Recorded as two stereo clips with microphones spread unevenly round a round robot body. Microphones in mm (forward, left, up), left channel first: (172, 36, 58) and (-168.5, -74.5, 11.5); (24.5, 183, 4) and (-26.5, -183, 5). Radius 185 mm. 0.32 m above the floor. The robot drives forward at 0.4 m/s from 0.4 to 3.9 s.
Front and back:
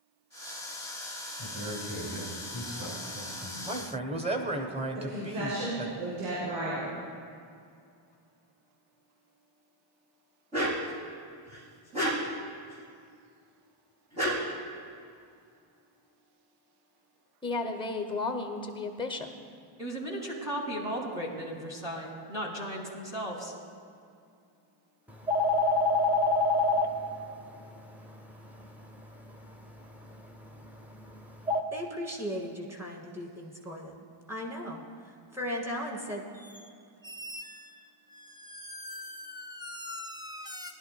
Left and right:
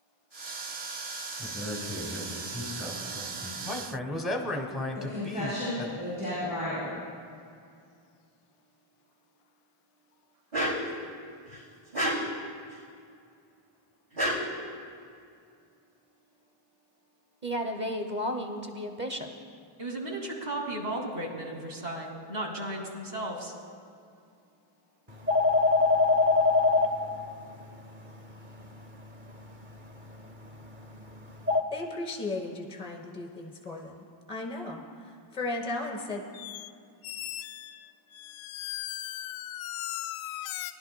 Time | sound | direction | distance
1.4 | a man speaking | 165° left | 4 m
3.6 | a man speaking | 170° left | 1.0 m
5.0 | a woman speaking | 170° right | 5 m
10.5 | a dog barking | 90° right | 4.5 m
17.4 | a woman speaking | 60° right | 1.0 m
19.8 | a woman speaking | 85° right | 2 m
25.1 | a phone ringing | 95° right | 0.7 m
31.7 | a woman speaking | 140° left | 1.4 m
36.3 | a squeak | 120° left | 0.5 m